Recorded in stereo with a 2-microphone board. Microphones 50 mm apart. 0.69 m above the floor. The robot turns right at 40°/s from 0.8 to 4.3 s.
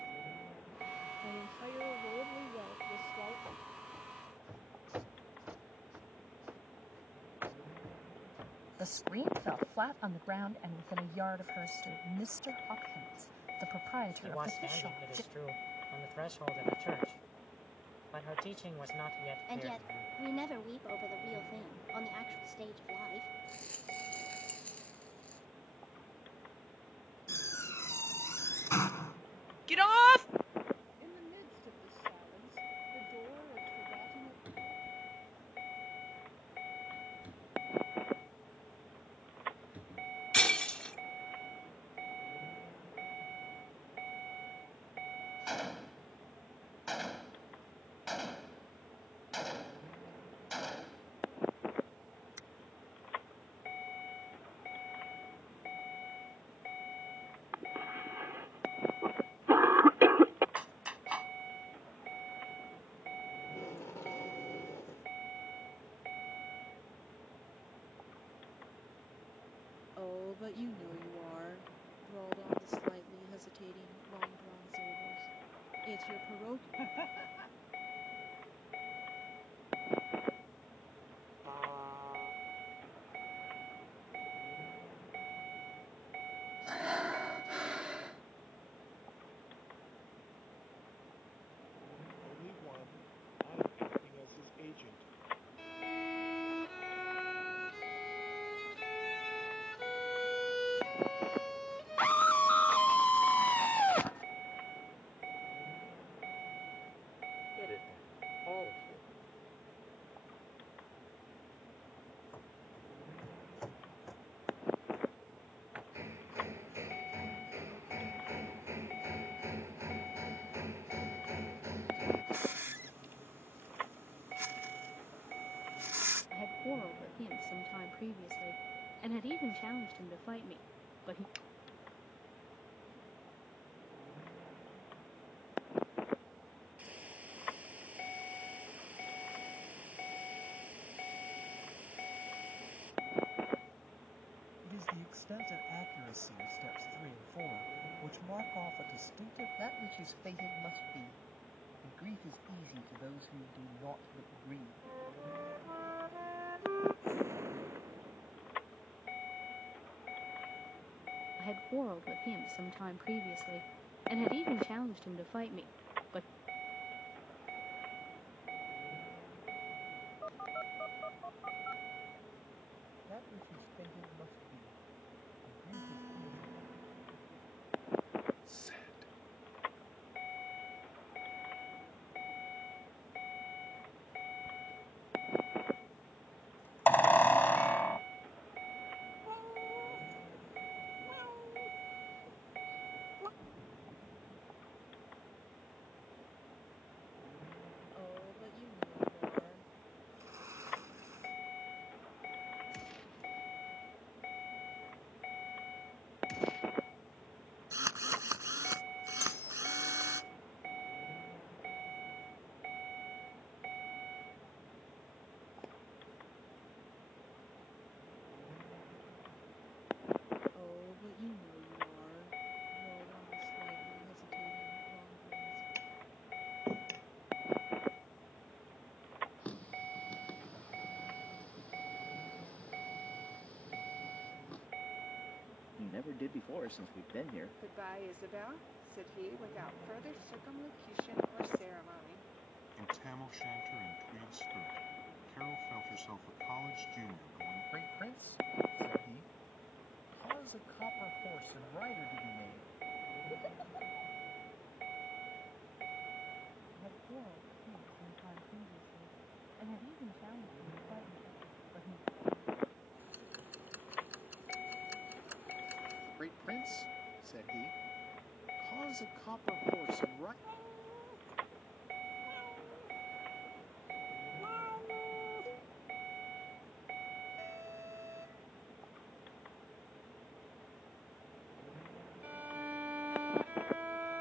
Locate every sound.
1.2 s a woman speaking: 120° right; by 3.4 s 35° right
3.5 s running footsteps: 55° right (ahead or behind); by 9.6 s 50° right (ahead or behind)
8.8 s a woman speaking: 65° right (ahead or behind)
14.2 s a man speaking: 15° left (ahead or behind)
19.5 s a woman speaking: 10° right (ahead or behind)
23.5 s a rattle: 25° left (ahead or behind)
27.3 s a door slam: 65° left (ahead or behind)
29.7 s a shout: 10° right (ahead or behind)
31.0 s a woman speaking: 80° right
34.5 s a cupboard door: 30° right (ahead or behind)
40.3 s breaking glass: 20° left (ahead or behind)
45.5 s a gunshot: centre (ahead or behind)
52.4 s a finger snap: 85° right
57.5 s a cough: 65° right (ahead or behind)
60.5 s a clap: 25° right (ahead or behind)
63.4 s tape being pulled: 70° left (ahead or behind)
70.0 s a woman speaking: 5° right (ahead or behind)
76.8 s laughter: 65° left (ahead or behind)
81.4 s a trumpet: 80° right
86.7 s breathing: 20° right (ahead or behind)
92.2 s a man speaking: 30° left (ahead or behind)
95.6 s a violin: 5° left (ahead or behind)
102.0 s a scream: 35° left (ahead or behind)
107.6 s a woman speaking: 30° left (ahead or behind)
112.3 s running footsteps: 40° left (ahead or behind); by 115.8 s 25° right (ahead or behind)
116.0 s hammering: 70° right (ahead or behind)
122.3 s a hiss: 55° right (ahead or behind)
126.3 s a woman speaking: 20° left (ahead or behind)
131.3 s a finger snap: 20° right (ahead or behind)
136.8 s a hiss: 30° right (ahead or behind)
144.6 s a man speaking: 65° right (ahead or behind)
149.6 s a man speaking: 35° right (ahead or behind)
154.8 s a flute: 75° right (ahead or behind)
157.0 s an explosion: 70° right (ahead or behind)
161.4 s a woman speaking: 20° right (ahead or behind)
170.2 s a phone buzzing: 25° left (ahead or behind)
173.1 s a man speaking: 50° right (ahead or behind)
175.7 s a guitar: 65° right (ahead or behind)
178.5 s whispering: 15° left (ahead or behind)
184.5 s a squeak: 40° left (ahead or behind)
189.3 s a cat meowing: 70° right (ahead or behind)
193.4 s a splash: 40° right (ahead or behind)
197.9 s a woman speaking: 15° left (ahead or behind)
200.1 s a sliding door: 85° right
202.7 s a gunshot: 10° left (ahead or behind)
207.7 s a drill: 80° right
209.2 s cutlery clinking: 65° left (ahead or behind)
215.6 s a splash: 5° left (ahead or behind)
220.6 s a woman speaking: 5° left (ahead or behind)
225.8 s tapping: 70° right (ahead or behind)
229.4 s a running tap: 25° left (ahead or behind)
235.8 s a man speaking: 30° left (ahead or behind)
237.6 s a woman speaking: 30° right (ahead or behind)
242.8 s a man speaking: 10° right (ahead or behind)
247.7 s a man speaking: 40° left (ahead or behind)
253.3 s a giggle: 35° left (ahead or behind)
256.8 s a woman speaking: 35° right (ahead or behind)
263.0 s ticking: 40° right (ahead or behind)
266.2 s a man speaking: 10° left (ahead or behind)
270.4 s a cat meowing: 50° right (ahead or behind)
275.4 s a cowbell: 75° left (ahead or behind)
277.4 s an alarm: 80° right
282.2 s a violin: 35° right (ahead or behind)